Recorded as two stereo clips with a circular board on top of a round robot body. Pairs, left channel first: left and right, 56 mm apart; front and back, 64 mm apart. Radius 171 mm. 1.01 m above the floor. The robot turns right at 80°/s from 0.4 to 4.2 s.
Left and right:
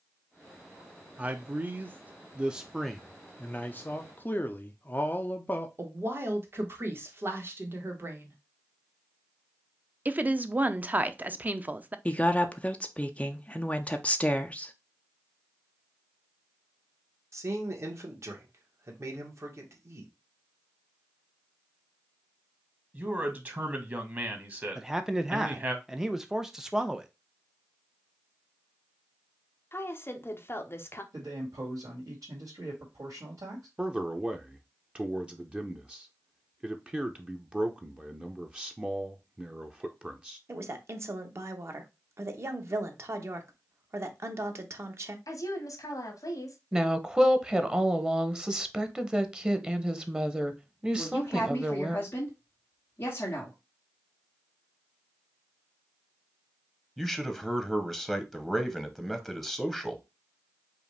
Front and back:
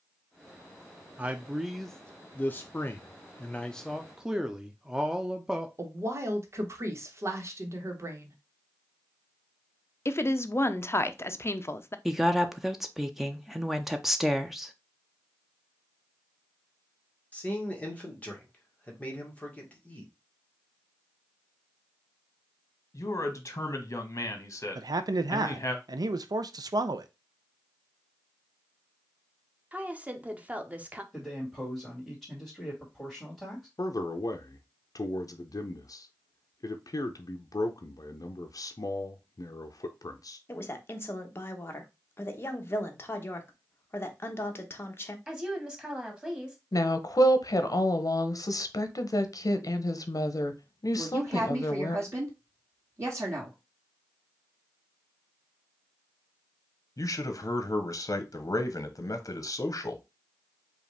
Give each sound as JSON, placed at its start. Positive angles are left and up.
{"t": 1.2, "sound": "a man speaking", "azimuth_deg": -135, "distance_m": 0.8}
{"t": 5.8, "sound": "a woman speaking", "azimuth_deg": -135, "distance_m": 1.2}
{"t": 10.1, "sound": "a woman speaking", "azimuth_deg": -35, "distance_m": 0.7}
{"t": 12.1, "sound": "a woman speaking", "azimuth_deg": 100, "distance_m": 0.7}
{"t": 17.3, "sound": "a man speaking", "azimuth_deg": -65, "distance_m": 1.8}
{"t": 22.9, "sound": "a man speaking", "azimuth_deg": -35, "distance_m": 1.5}
{"t": 24.8, "sound": "a man speaking", "azimuth_deg": -170, "distance_m": 0.5}
{"t": 29.7, "sound": "a woman speaking", "azimuth_deg": 120, "distance_m": 1.1}
{"t": 31.1, "sound": "a man speaking", "azimuth_deg": -90, "distance_m": 2.0}
{"t": 33.8, "sound": "a man speaking", "azimuth_deg": -20, "distance_m": 0.6}
{"t": 40.5, "sound": "a woman speaking", "azimuth_deg": -50, "distance_m": 1.0}
{"t": 45.3, "sound": "a woman speaking", "azimuth_deg": 105, "distance_m": 1.5}
{"t": 46.7, "sound": "a woman speaking", "azimuth_deg": -15, "distance_m": 0.9}
{"t": 51.0, "sound": "a woman speaking", "azimuth_deg": 145, "distance_m": 2.0}
{"t": 57.0, "sound": "a man speaking", "azimuth_deg": -5, "distance_m": 0.9}